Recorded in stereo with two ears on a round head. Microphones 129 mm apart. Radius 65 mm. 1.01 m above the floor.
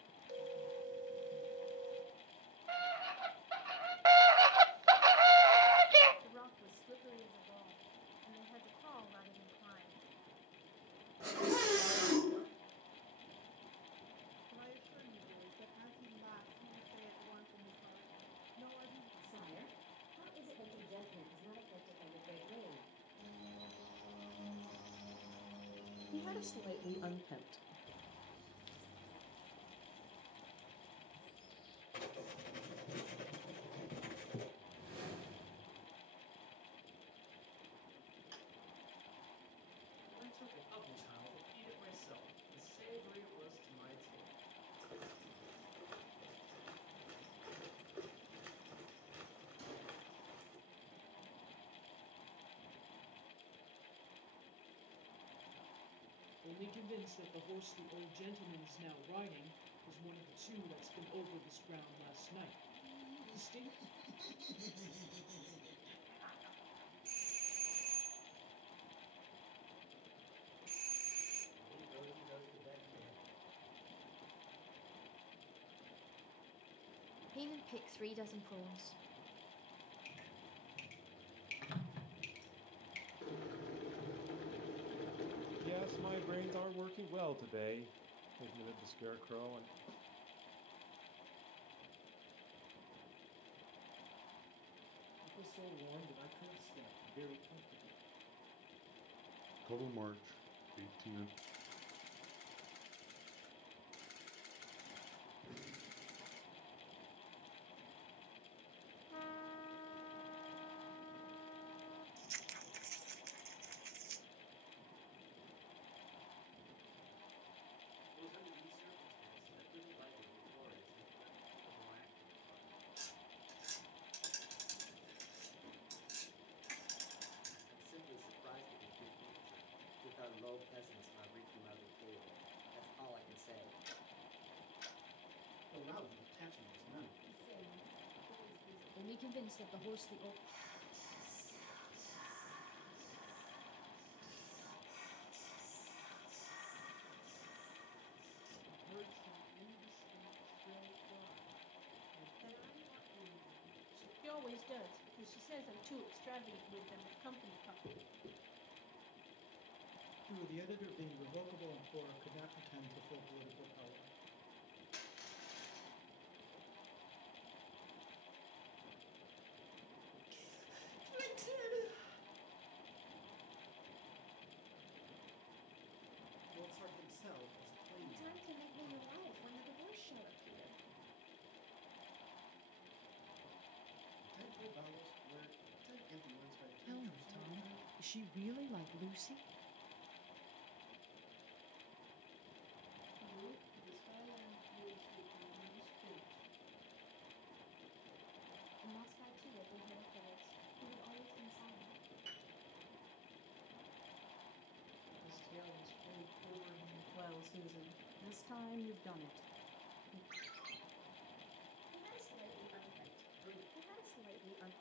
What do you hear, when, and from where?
0.3 s a phone ringing: 60° right (ahead or behind), 0.9 m
2.7 s a scream: 30° right (ahead or behind), 4.5 m
4.0 s a scream: 25° right (ahead or behind), 0.5 m
6.2 s a woman speaking: 15° left (ahead or behind), 1.3 m
11.2 s a scream: 20° right (ahead or behind), 3.5 m
14.5 s a woman speaking: 70° right (ahead or behind), 0.8 m
19.2 s a woman speaking: 35° right (ahead or behind), 2.5 m
23.2 s a bird: 25° right (ahead or behind), 6.5 m
26.1 s a woman speaking: 30° left (ahead or behind), 0.7 m
27.9 s a bird: 35° left (ahead or behind), 0.8 m
31.9 s writing: 60° left (ahead or behind), 1.4 m
34.6 s a whoosh: 35° right (ahead or behind), 5.5 m
38.3 s a clap: 20° right (ahead or behind), 4.5 m
40.1 s a man speaking: 70° left (ahead or behind), 3.5 m
44.8 s a rattle: 10° right (ahead or behind), 1.3 m
49.6 s a gunshot: 45° right (ahead or behind), 3 m
56.4 s a woman speaking: 50° right (ahead or behind), 1.3 m
62.7 s laughter: 45° right (ahead or behind), 5.5 m
67.0 s a doorbell: 60° right (ahead or behind), 1.1 m
71.6 s a man speaking: 5° right (ahead or behind), 3 m
77.3 s a woman speaking: 5° left (ahead or behind), 0.7 m
80.0 s dripping: 60° left (ahead or behind), 2.5 m
83.2 s boiling: 85° left, 1.8 m
85.6 s a man speaking: 40° right (ahead or behind), 0.6 m
89.9 s a snare drum: 30° left (ahead or behind), 1.1 m
95.2 s a man speaking: 55° right (ahead or behind), 1.0 m
99.7 s a man speaking: 30° right (ahead or behind), 0.6 m
101.4 s a camera shutter: 75° left (ahead or behind), 2.5 m
105.4 s an explosion: 5° right (ahead or behind), 1.4 m
109.1 s a trumpet: 35° left (ahead or behind), 0.6 m
112.2 s scissors: 70° right (ahead or behind), 0.5 m
118.1 s a man speaking: 55° right (ahead or behind), 2.5 m
123.0 s tapping: 50° right (ahead or behind), 3.5 m
127.7 s a man speaking: 15° left (ahead or behind), 2 m
133.8 s ticking: 70° left (ahead or behind), 3.5 m
135.7 s a man speaking: 45° right (ahead or behind), 5 m
137.2 s a woman speaking: 75° left (ahead or behind), 3.5 m
138.9 s a woman speaking: 30° left (ahead or behind), 0.7 m
140.4 s whispering: 40° right (ahead or behind), 6.5 m
144.8 s whispering: 75° left (ahead or behind), 3 m
148.7 s a woman speaking: 50° left (ahead or behind), 0.9 m
152.4 s a woman speaking: 45° right (ahead or behind), 4 m
154.2 s a woman speaking: 5° left (ahead or behind), 1.7 m
157.8 s a dropped coin: 30° right (ahead or behind), 1.7 m
160.3 s a man speaking: 50° left (ahead or behind), 1.3 m
164.9 s crushing: 75° left (ahead or behind), 1.1 m
170.3 s a sneeze: 60° right (ahead or behind), 1.6 m
176.5 s a man speaking: 55° left (ahead or behind), 1.9 m
178.0 s a woman speaking: 55° right (ahead or behind), 1.1 m
184.2 s a man speaking: 75° right (ahead or behind), 1.8 m
186.9 s a woman speaking: 60° right (ahead or behind), 0.6 m
193.2 s a woman speaking: 50° right (ahead or behind), 5 m
198.8 s a woman speaking: 25° left (ahead or behind), 1.4 m
202.2 s a piano: 55° right (ahead or behind), 6 m
205.2 s a woman speaking: 55° right (ahead or behind), 6.5 m
207.1 s a woman speaking: 20° left (ahead or behind), 1.4 m
210.3 s a ringtone: 50° right (ahead or behind), 6 m
211.9 s a woman speaking: 40° right (ahead or behind), 5 m
213.8 s a woman speaking: 15° left (ahead or behind), 0.8 m